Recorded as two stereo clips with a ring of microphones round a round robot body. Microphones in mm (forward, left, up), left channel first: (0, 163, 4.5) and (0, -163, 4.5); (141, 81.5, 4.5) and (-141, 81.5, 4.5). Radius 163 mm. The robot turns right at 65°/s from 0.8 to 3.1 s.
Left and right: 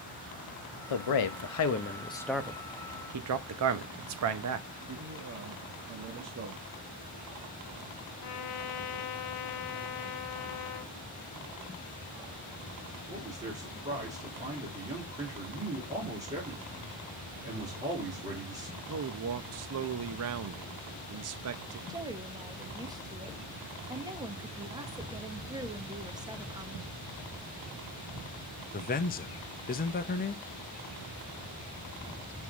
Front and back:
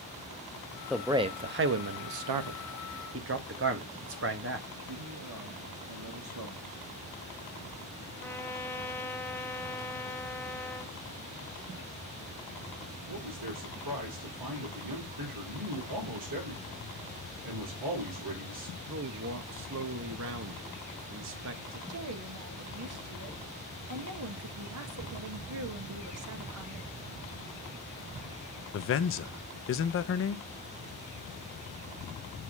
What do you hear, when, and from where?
0.9 s a man speaking: 90° left, 0.8 m; by 4.7 s 130° right, 0.8 m
4.9 s a man speaking: 145° right, 1.1 m
8.2 s a trumpet: 85° left, 0.8 m
13.1 s a man speaking: 160° right, 3 m
18.9 s a man speaking: 130° right, 0.6 m
21.9 s a woman speaking: 165° right, 1.0 m
28.7 s a man speaking: 30° left, 0.6 m